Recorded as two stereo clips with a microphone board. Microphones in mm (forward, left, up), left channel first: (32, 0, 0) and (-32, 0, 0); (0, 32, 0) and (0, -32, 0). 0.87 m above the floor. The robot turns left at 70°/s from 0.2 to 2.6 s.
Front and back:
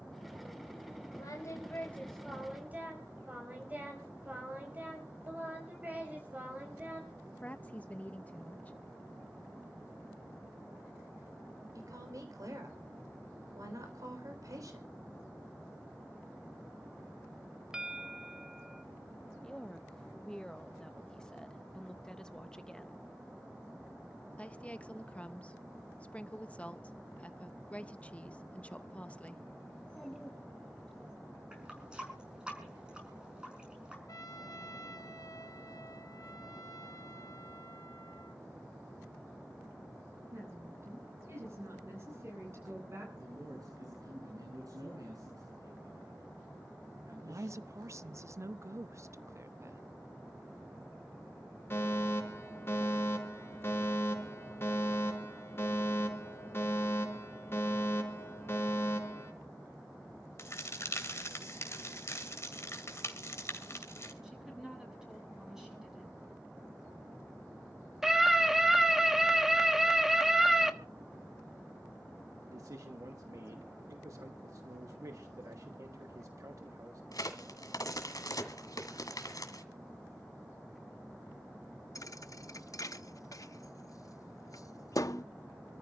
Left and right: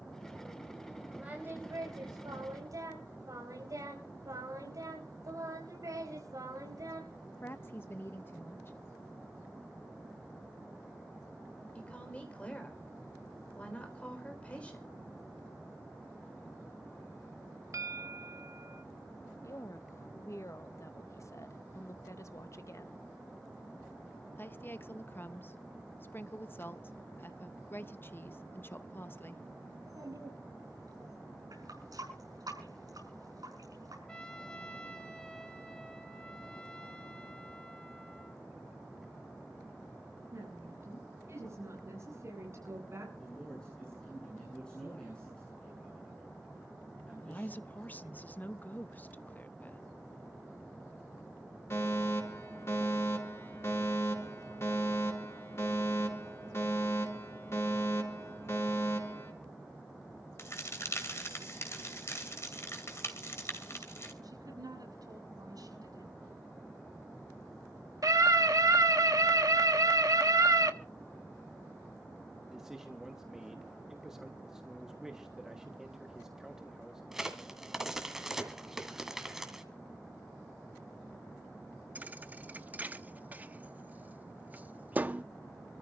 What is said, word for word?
London Bridge is falling down, falling down, falling down. The London Bridge is falling down. Perhaps he's been eating too much. You call me Clara. Why not call her Patient? You're a weirdo, he said, and looked at his watch again. Place the eggs on the crumbs, sprinkle with salt, pepper, grated cheese, and chopped parsley. It is not necessary to go back. The Lord is keeping in what's known as. Eliza Parsons is no ghost, declared Beth. Once made, it was Uncle Snow's wish that I should enter his counting house.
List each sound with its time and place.
1.2 s singing: 15° right, 5 m; by 7.1 s 115° right, 5 m
7.4 s a woman speaking: 55° left, 0.6 m
11.7 s a woman speaking: 160° left, 4 m
17.7 s a bell: 105° right, 0.6 m
19.4 s a woman speaking: 75° left, 0.6 m
24.4 s a woman speaking: 55° left, 0.8 m
29.7 s a child speaking: 80° right, 4.5 m
31.5 s a running tap: 105° right, 5.5 m
34.1 s a trumpet: 15° left, 1.6 m
40.3 s a woman speaking: 135° right, 9.5 m
43.2 s a man speaking: 165° left, 9.5 m
47.2 s a woman speaking: 150° left, 0.5 m
51.7 s a fire alarm: 45° left, 4 m
60.4 s a crack: 45° left, 2.5 m
64.2 s a woman speaking: 100° right, 7 m
68.0 s a scream: 95° right, 1.4 m
72.4 s a man speaking: 170° right, 1.2 m
77.1 s a crack: 10° right, 1.8 m
82.0 s a thud: 25° right, 0.6 m